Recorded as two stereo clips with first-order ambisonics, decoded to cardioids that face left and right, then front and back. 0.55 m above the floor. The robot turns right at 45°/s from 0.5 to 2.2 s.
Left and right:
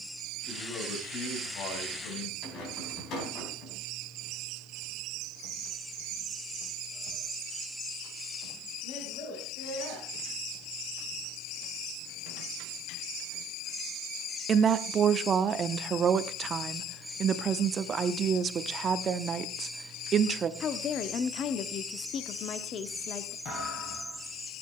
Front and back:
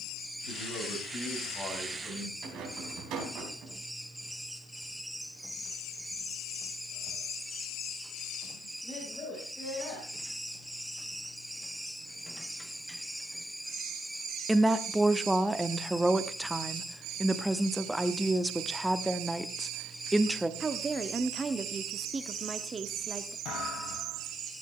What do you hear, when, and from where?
0.4 s a man speaking: 20° left, 4 m; by 2.3 s 100° left, 4 m
2.4 s a rattle: 135° left, 4.5 m
8.8 s a woman speaking: 80° left, 4.5 m
14.5 s a woman speaking: 105° right, 0.7 m
20.6 s a woman speaking: 120° left, 0.7 m
23.4 s a thud: 45° left, 8 m